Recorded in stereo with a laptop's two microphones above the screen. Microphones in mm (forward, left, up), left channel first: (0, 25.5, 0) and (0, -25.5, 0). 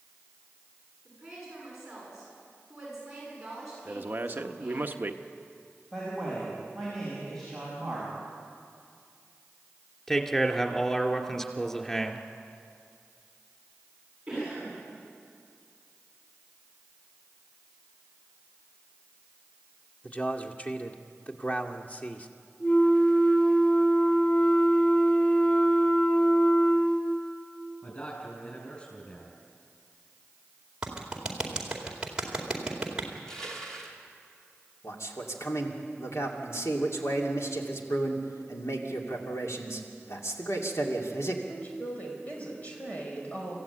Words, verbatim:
The praetor Marcellus, who had slain the Gaulish king. That is why I said we must wait. By the way, my name is Jean Marc. Take care to have all our weapons close at hand. The jaws retreated, the growling ceased. A doctor and a nurse were there. Watch what's coming, look out and see which way the mischief is brewing, and make your preparations. That's the great study of physics. Building is a trade. Oh,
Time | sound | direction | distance
1.1 | a woman speaking | 10° right (ahead or behind) | 9 m
3.9 | a man speaking | 40° right (ahead or behind) | 0.9 m
5.9 | a man speaking | 10° left (ahead or behind) | 4.5 m
10.1 | a man speaking | 10° left (ahead or behind) | 2.5 m
14.3 | a cough | 10° right (ahead or behind) | 9 m
20.0 | a man speaking | 30° left (ahead or behind) | 2.0 m
22.6 | a flute | 20° left (ahead or behind) | 6 m
27.8 | a man speaking | 25° left (ahead or behind) | 6 m
30.8 | a clap | 15° right (ahead or behind) | 2 m
33.2 | crushing | 15° left (ahead or behind) | 2.5 m
34.8 | a man speaking | 70° left (ahead or behind) | 2.5 m
41.5 | a woman speaking | 30° left (ahead or behind) | 4.5 m